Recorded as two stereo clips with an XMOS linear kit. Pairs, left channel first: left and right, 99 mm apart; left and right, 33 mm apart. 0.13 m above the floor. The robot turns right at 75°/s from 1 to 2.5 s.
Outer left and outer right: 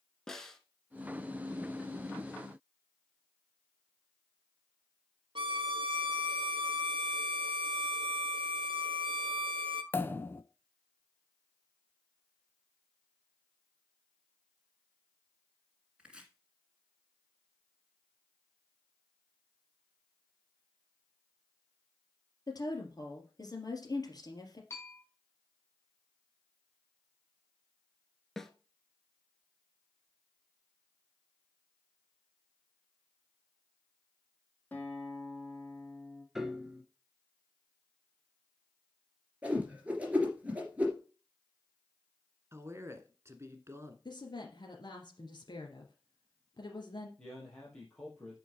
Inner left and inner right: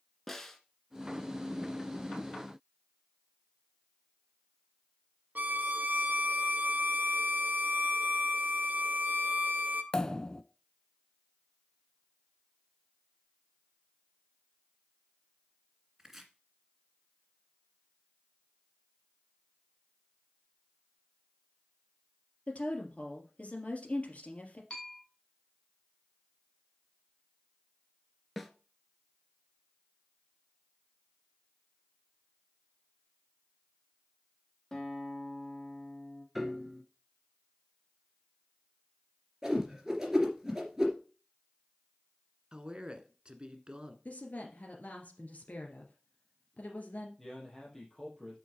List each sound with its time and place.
0.3 s a snare drum: 5° left (ahead or behind), 1.3 m
5.3 s a violin: 65° right (ahead or behind), 0.9 m
9.9 s a pop: 25° left (ahead or behind), 0.5 m
16.0 s chopping: 10° right (ahead or behind), 2.0 m
22.5 s a woman speaking: 45° left (ahead or behind), 3 m
24.7 s a bell: 30° left (ahead or behind), 4.5 m
28.4 s a snare drum: 5° left (ahead or behind), 1.0 m
34.7 s a guitar: 15° left (ahead or behind), 2 m
36.4 s a piano: 5° right (ahead or behind), 1.1 m
39.4 s a whoosh: 15° right (ahead or behind), 2.5 m
42.5 s a man speaking: 30° right (ahead or behind), 1.3 m
44.0 s a woman speaking: 55° left (ahead or behind), 2.5 m
47.2 s a man speaking: 5° left (ahead or behind), 4 m